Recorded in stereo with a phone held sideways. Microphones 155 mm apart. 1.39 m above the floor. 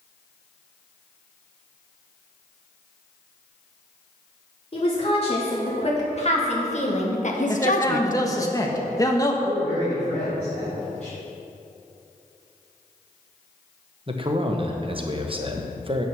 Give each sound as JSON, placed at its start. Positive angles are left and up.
{"t": 4.7, "sound": "a woman speaking", "side_deg": 40, "distance_m": 3.5}
{"t": 7.5, "sound": "a man speaking", "side_deg": 25, "distance_m": 1.1}
{"t": 9.4, "sound": "a man speaking", "side_deg": 10, "distance_m": 3.5}
{"t": 14.1, "sound": "a man speaking", "side_deg": -35, "distance_m": 0.9}